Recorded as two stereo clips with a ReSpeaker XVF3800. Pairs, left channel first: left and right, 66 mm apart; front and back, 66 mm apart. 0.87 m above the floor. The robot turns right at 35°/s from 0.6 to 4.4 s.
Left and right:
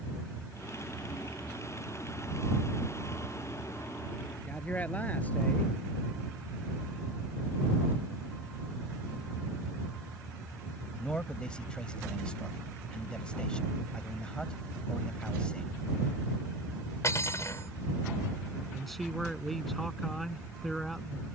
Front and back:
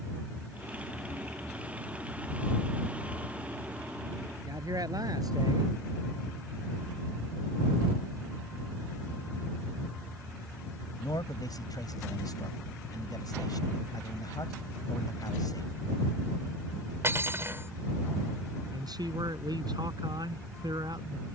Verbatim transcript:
Got here at last, eh? Nor could they see traces of any struggle, any devastation, either in the hut or in the palisade. And see where it leads Hawkeye, clear out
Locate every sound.
4.5 s a man speaking: 155° left
11.0 s a man speaking: 15° left
17.0 s cutlery clinking: 130° left
18.7 s a man speaking: straight behind